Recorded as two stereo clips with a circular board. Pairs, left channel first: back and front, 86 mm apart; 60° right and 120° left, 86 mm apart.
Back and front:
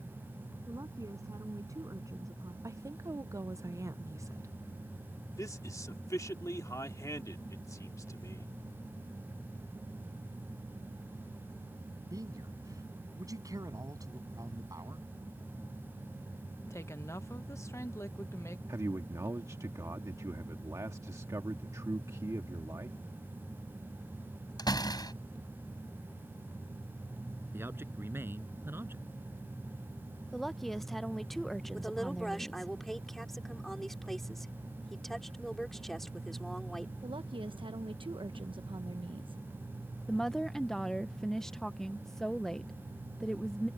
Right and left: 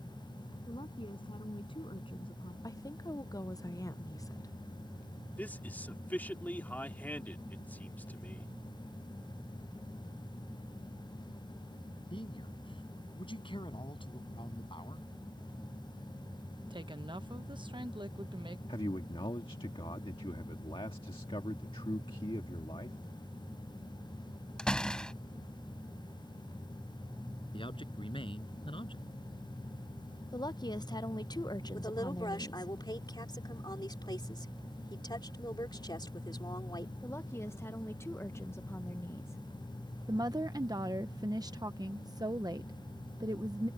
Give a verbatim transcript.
The Luffios had only two urchins apart. I think I will go as I am, he said. This is sufficiently high-handed, it seems to me. Being here, would you care at all to look around the bower? Take enough of the strength liquid to make... Have you acknowledged to God that you have at last discovered the true key of your life? The object remained an object. The luckiest had only two urchins. With a little brush, I will paint capsicum on these places. He touched Milburgh's chest with his long white... The luckiest had only two urchins upon their knees. The mother and daughter finished talking so late that it was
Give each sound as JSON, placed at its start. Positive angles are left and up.
{"t": 0.7, "sound": "a woman speaking", "azimuth_deg": -50}
{"t": 2.6, "sound": "a woman speaking", "azimuth_deg": -35}
{"t": 5.4, "sound": "a man speaking", "azimuth_deg": -130}
{"t": 12.1, "sound": "a man speaking", "azimuth_deg": -50}
{"t": 16.7, "sound": "a woman speaking", "azimuth_deg": 125}
{"t": 18.7, "sound": "a man speaking", "azimuth_deg": -50}
{"t": 24.6, "sound": "a door slam", "azimuth_deg": -140}
{"t": 27.5, "sound": "a man speaking", "azimuth_deg": -65}
{"t": 30.3, "sound": "a woman speaking", "azimuth_deg": -90}
{"t": 31.7, "sound": "a woman speaking", "azimuth_deg": -95}
{"t": 37.0, "sound": "a woman speaking", "azimuth_deg": 0}
{"t": 40.1, "sound": "a woman speaking", "azimuth_deg": 95}